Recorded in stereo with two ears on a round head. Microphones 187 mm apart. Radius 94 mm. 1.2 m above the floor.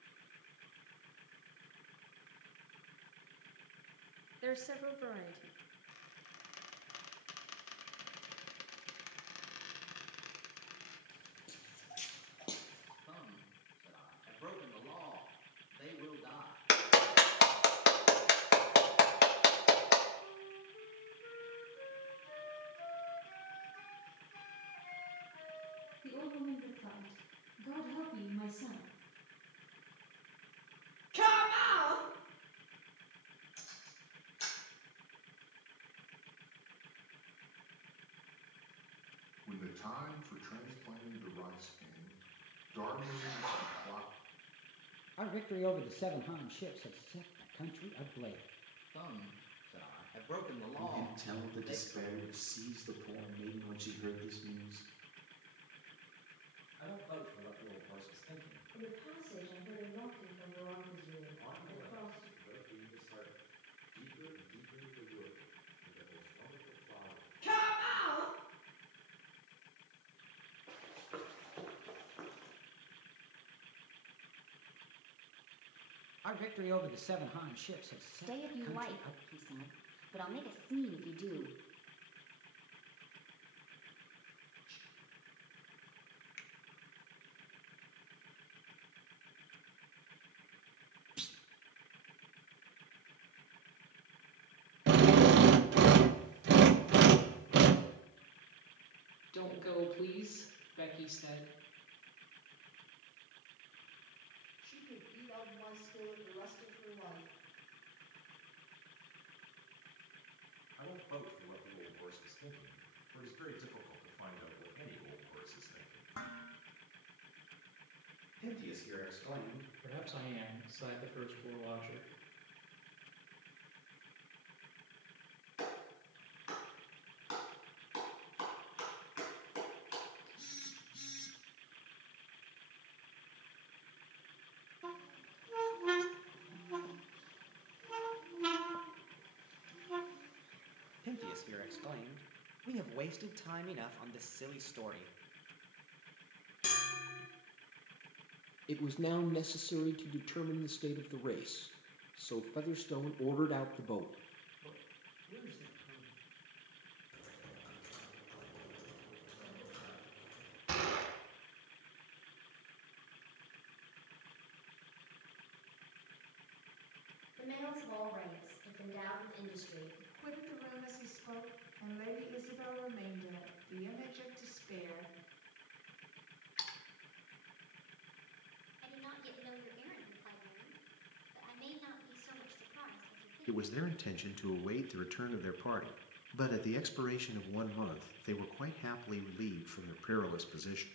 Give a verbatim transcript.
There are several varieties. Come, said I, have broken the law. They will die. The old woman replied, God help you, my son. Come on! When the time for transplanting the rice came, Darwin and Clyde... Our victory over the seven Han ships had set the country ablaze. Some, said I, have broken the law. You can tell the they... despair which seized the poor maiden when she heard this news. I don't vote for what the old horse was thinking. In the passage, I heard a knocking from Veronica's room. On the way, the great bee was heard, deeper and deeper into the wood, with the most wonderful flower. Come on! Our victory over the seven Han ships has set Stay if you like, up. he said, but I'll make a scene if you do. Don't go, please, Becky said. She could eat out of my skillet the rest of her life. I won't vote for what the old horse was thinking, for it is very difficult to find out what any old horse is thinking. Pentheus here exclaimed, Perhaps I am, sighed the first floor watcher. Pentheus here exclaimed, We have wasted time enough on this silly story. It was now necessary to determine the state of the race, so Featherstone ordered out the boat. But where is that coming? The males of all ranks, if endowed with industry, quitted the room as he spoke, and Lady Isabel remained in it, the image of despair. I do not yet know your errand, replied Mary, but I may not be so much surprised as you think. It was their intention to await the return of their party, but at the expiration of one month, they were quite happily relieved from their perilous position.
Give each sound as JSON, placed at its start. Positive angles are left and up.
{"t": 4.4, "sound": "a woman speaking", "side_deg": -60, "distance_m": 1.0}
{"t": 5.9, "sound": "a squeak", "side_deg": 70, "distance_m": 0.6}
{"t": 11.1, "sound": "footsteps", "side_deg": 45, "distance_m": 2.0}
{"t": 13.1, "sound": "a man speaking", "side_deg": -5, "distance_m": 5.0}
{"t": 16.7, "sound": "a clap", "side_deg": 55, "distance_m": 0.9}
{"t": 20.2, "sound": "a flute", "side_deg": 40, "distance_m": 1.2}
{"t": 26.0, "sound": "a woman speaking", "side_deg": 45, "distance_m": 2.5}
{"t": 31.1, "sound": "a shout", "side_deg": -35, "distance_m": 4.0}
{"t": 33.6, "sound": "a camera shutter", "side_deg": 30, "distance_m": 8.0}
{"t": 39.5, "sound": "a man speaking", "side_deg": 5, "distance_m": 6.5}
{"t": 43.0, "sound": "a splash", "side_deg": 0, "distance_m": 6.0}
{"t": 45.2, "sound": "a man speaking", "side_deg": 25, "distance_m": 0.7}
{"t": 48.9, "sound": "a man speaking", "side_deg": 35, "distance_m": 1.7}
{"t": 50.8, "sound": "a man speaking", "side_deg": -60, "distance_m": 4.5}
{"t": 56.8, "sound": "a man speaking", "side_deg": 55, "distance_m": 6.5}
{"t": 58.7, "sound": "a woman speaking", "side_deg": 25, "distance_m": 5.5}
{"t": 61.3, "sound": "a man speaking", "side_deg": 50, "distance_m": 4.5}
{"t": 67.4, "sound": "a shout", "side_deg": 40, "distance_m": 2.5}
{"t": 70.7, "sound": "running footsteps", "side_deg": -10, "distance_m": 4.5}
{"t": 76.2, "sound": "a man speaking", "side_deg": -70, "distance_m": 1.0}
{"t": 78.1, "sound": "a woman speaking", "side_deg": -5, "distance_m": 1.6}
{"t": 84.7, "sound": "whispering", "side_deg": -75, "distance_m": 4.0}
{"t": 86.4, "sound": "a finger snap", "side_deg": 55, "distance_m": 0.8}
{"t": 91.2, "sound": "a clunk", "side_deg": -5, "distance_m": 0.6}
{"t": 94.9, "sound": "a drill", "side_deg": -55, "distance_m": 0.6}
{"t": 99.3, "sound": "a woman speaking", "side_deg": 80, "distance_m": 3.0}
{"t": 104.6, "sound": "a woman speaking", "side_deg": 25, "distance_m": 5.5}
{"t": 110.8, "sound": "a man speaking", "side_deg": 80, "distance_m": 3.0}
{"t": 116.2, "sound": "dishes clattering", "side_deg": 75, "distance_m": 1.4}
{"t": 118.4, "sound": "a man speaking", "side_deg": 55, "distance_m": 4.5}
{"t": 119.8, "sound": "a man speaking", "side_deg": -35, "distance_m": 4.5}
{"t": 125.6, "sound": "a clap", "side_deg": 70, "distance_m": 5.0}
{"t": 130.4, "sound": "a phone buzzing", "side_deg": 25, "distance_m": 1.6}
{"t": 134.8, "sound": "a squeak", "side_deg": -5, "distance_m": 0.6}
{"t": 141.0, "sound": "a man speaking", "side_deg": -25, "distance_m": 1.0}
{"t": 146.6, "sound": "a bell", "side_deg": 35, "distance_m": 1.2}
{"t": 148.7, "sound": "a man speaking", "side_deg": 25, "distance_m": 0.7}
{"t": 154.6, "sound": "a man speaking", "side_deg": -20, "distance_m": 5.5}
{"t": 157.1, "sound": "typing on a keyboard", "side_deg": 25, "distance_m": 4.0}
{"t": 160.7, "sound": "a gunshot", "side_deg": -65, "distance_m": 1.5}
{"t": 167.4, "sound": "a woman speaking", "side_deg": 50, "distance_m": 5.5}
{"t": 170.0, "sound": "a woman speaking", "side_deg": -85, "distance_m": 4.0}
{"t": 176.6, "sound": "a splash", "side_deg": 55, "distance_m": 0.9}
{"t": 178.8, "sound": "a woman speaking", "side_deg": -80, "distance_m": 3.5}
{"t": 183.5, "sound": "a man speaking", "side_deg": 75, "distance_m": 0.8}